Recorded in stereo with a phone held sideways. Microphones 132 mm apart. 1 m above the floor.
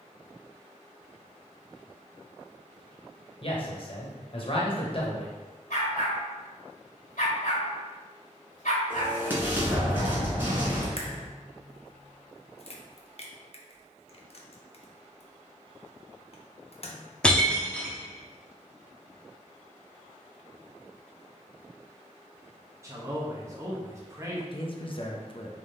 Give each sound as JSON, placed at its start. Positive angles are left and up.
{"t": 3.4, "sound": "a man speaking", "side_deg": 45, "distance_m": 1.1}
{"t": 5.7, "sound": "a dog barking", "side_deg": 75, "distance_m": 1.6}
{"t": 8.9, "sound": "an explosion", "side_deg": -15, "distance_m": 1.8}
{"t": 11.0, "sound": "a crack", "side_deg": 50, "distance_m": 0.6}
{"t": 17.2, "sound": "breaking glass", "side_deg": 5, "distance_m": 0.8}
{"t": 22.8, "sound": "a man speaking", "side_deg": -25, "distance_m": 0.9}
{"t": 24.5, "sound": "a man speaking", "side_deg": 40, "distance_m": 0.6}